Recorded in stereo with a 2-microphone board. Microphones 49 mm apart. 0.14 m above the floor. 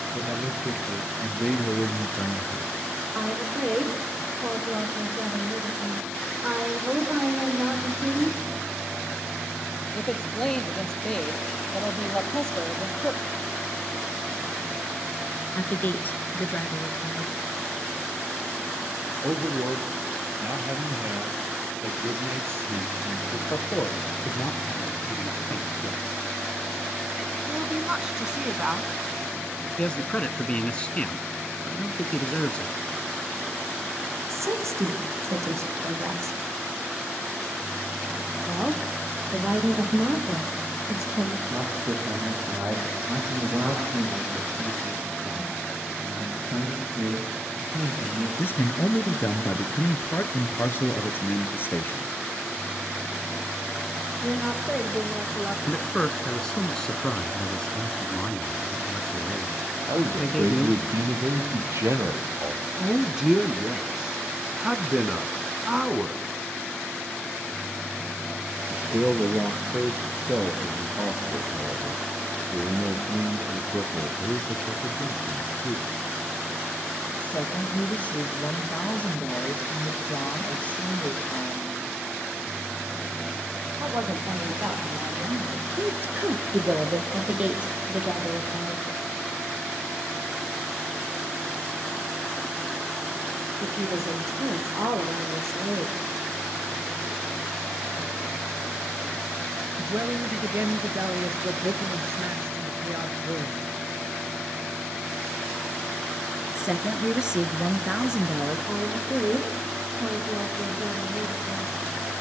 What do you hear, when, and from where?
0.1 s a man speaking: 30° right (ahead or behind), 4 m; by 2.7 s 40° left (ahead or behind), 2.5 m
3.1 s a woman speaking: 30° right (ahead or behind), 9.5 m
9.9 s a woman speaking: 10° left (ahead or behind), 3.5 m
15.6 s a woman speaking: 40° left (ahead or behind), 2.5 m
19.2 s a man speaking: 55° right (ahead or behind), 3 m
23.5 s a man speaking: 30° left (ahead or behind), 4 m
27.5 s a woman speaking: 15° right (ahead or behind), 1.3 m
29.8 s a man speaking: 25° left (ahead or behind), 1.2 m
34.3 s a woman speaking: 75° right (ahead or behind), 8 m
38.5 s a woman speaking: 30° right (ahead or behind), 5 m
41.5 s a man speaking: 65° right (ahead or behind), 8.5 m
48.4 s a man speaking: 45° left (ahead or behind), 2 m
54.2 s a woman speaking: 15° right (ahead or behind), 6 m
55.7 s a man speaking: 15° left (ahead or behind), 1.2 m
59.9 s a man speaking: 65° right (ahead or behind), 3.5 m
62.8 s a man speaking: 15° right (ahead or behind), 1.6 m
68.7 s a man speaking: 30° right (ahead or behind), 3 m
74.2 s a man speaking: 15° left (ahead or behind), 1.9 m
77.2 s a woman speaking: 30° left (ahead or behind), 5.5 m
83.8 s a woman speaking: 65° right (ahead or behind), 8.5 m
85.8 s a woman speaking: 45° right (ahead or behind), 3 m
87.1 s a woman speaking: 30° right (ahead or behind), 4 m
93.6 s a woman speaking: 70° right (ahead or behind), 4.5 m
99.8 s a man speaking: 55° right (ahead or behind), 1.9 m
106.5 s a woman speaking: 15° right (ahead or behind), 1.8 m
108.7 s a woman speaking: 10° right (ahead or behind), 5.5 m